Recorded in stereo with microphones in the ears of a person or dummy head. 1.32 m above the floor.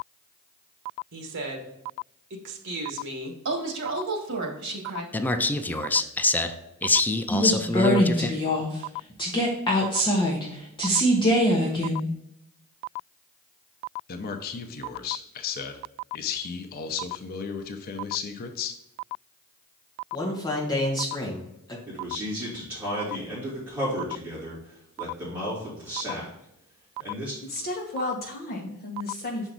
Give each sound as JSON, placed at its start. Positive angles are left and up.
{"t": 1.1, "sound": "a woman speaking", "side_deg": -60, "distance_m": 1.4}
{"t": 3.5, "sound": "a woman speaking", "side_deg": -65, "distance_m": 1.7}
{"t": 5.1, "sound": "a man speaking", "side_deg": 10, "distance_m": 0.5}
{"t": 7.3, "sound": "a woman speaking", "side_deg": 25, "distance_m": 1.1}
{"t": 14.1, "sound": "a man speaking", "side_deg": 50, "distance_m": 0.7}
{"t": 20.1, "sound": "a man speaking", "side_deg": 25, "distance_m": 1.6}
{"t": 21.9, "sound": "a man speaking", "side_deg": -10, "distance_m": 3.0}
{"t": 27.4, "sound": "a woman speaking", "side_deg": 45, "distance_m": 1.5}